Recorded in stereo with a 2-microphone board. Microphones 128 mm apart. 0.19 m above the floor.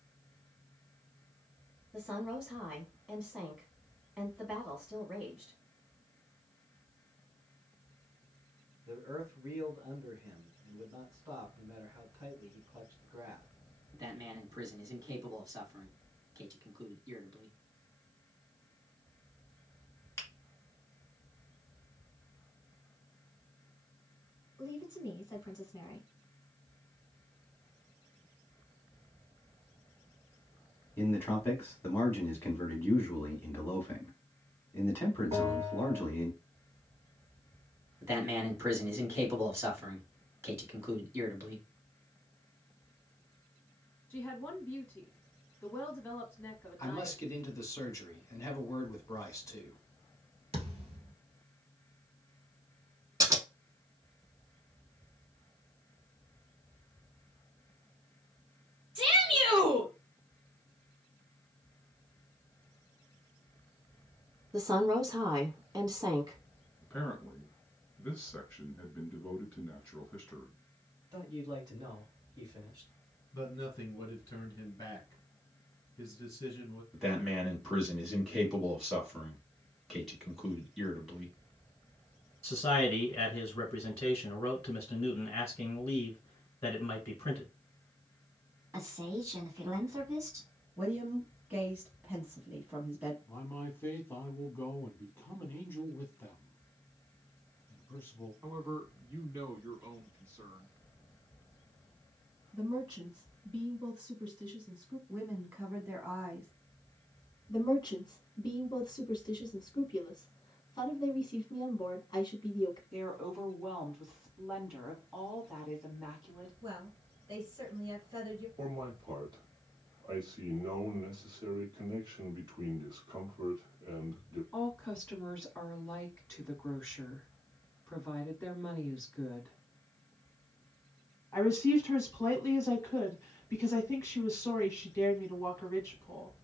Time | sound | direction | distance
1.9 | a woman speaking | 5° right (ahead or behind) | 1.1 m
8.9 | a man speaking | 25° right (ahead or behind) | 1.6 m
13.9 | a man speaking | 30° right (ahead or behind) | 1.2 m
20.2 | a finger snap | 20° left (ahead or behind) | 1.0 m
24.6 | a woman speaking | 25° left (ahead or behind) | 1.4 m
31.0 | a man speaking | 20° left (ahead or behind) | 1.0 m
35.3 | a bell | 45° right (ahead or behind) | 1.8 m
38.0 | a man speaking | 20° right (ahead or behind) | 1.4 m
44.1 | a woman speaking | 15° left (ahead or behind) | 1.5 m
46.8 | a man speaking | 25° left (ahead or behind) | 1.0 m
50.5 | a thud | 55° right (ahead or behind) | 1.6 m
53.2 | scissors | 30° right (ahead or behind) | 0.6 m
59.0 | a shout | 45° right (ahead or behind) | 2.0 m
64.5 | a woman speaking | 35° right (ahead or behind) | 1.1 m
66.8 | a man speaking | 10° left (ahead or behind) | 2 m
71.1 | a man speaking | 35° right (ahead or behind) | 1.9 m
73.3 | a man speaking | 25° left (ahead or behind) | 1.6 m
76.9 | a man speaking | centre (ahead or behind) | 1.0 m
82.4 | a man speaking | 25° left (ahead or behind) | 1.3 m
88.7 | a woman speaking | 25° right (ahead or behind) | 1.3 m
90.8 | a woman speaking | 10° right (ahead or behind) | 1.1 m
93.3 | a man speaking | 20° left (ahead or behind) | 1.0 m
98.4 | a man speaking | 20° right (ahead or behind) | 1.2 m
102.5 | a woman speaking | 35° right (ahead or behind) | 1.7 m
105.1 | a woman speaking | 15° right (ahead or behind) | 1.1 m
107.5 | a woman speaking | 35° left (ahead or behind) | 1.2 m
112.9 | a woman speaking | 15° right (ahead or behind) | 1.7 m
116.6 | a woman speaking | 30° right (ahead or behind) | 1.7 m
118.6 | a man speaking | 35° right (ahead or behind) | 1.6 m
124.5 | a woman speaking | 15° left (ahead or behind) | 1.7 m
131.3 | a woman speaking | 25° left (ahead or behind) | 1.3 m